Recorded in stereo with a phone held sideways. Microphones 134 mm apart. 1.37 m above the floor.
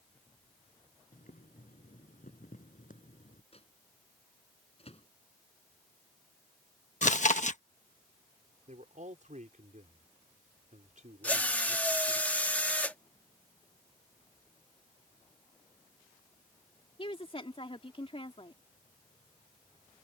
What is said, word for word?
They were all three condemned, and the two later. Here is a sentence I hope you can translate.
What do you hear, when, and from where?
1.1 s boiling: 80° left
3.5 s a microwave: 50° left (ahead or behind)
7.0 s chewing: 65° left (ahead or behind)
8.7 s a man speaking: 70° right (ahead or behind)
11.2 s a drill: 10° left (ahead or behind)
17.0 s a woman speaking: 45° left (ahead or behind)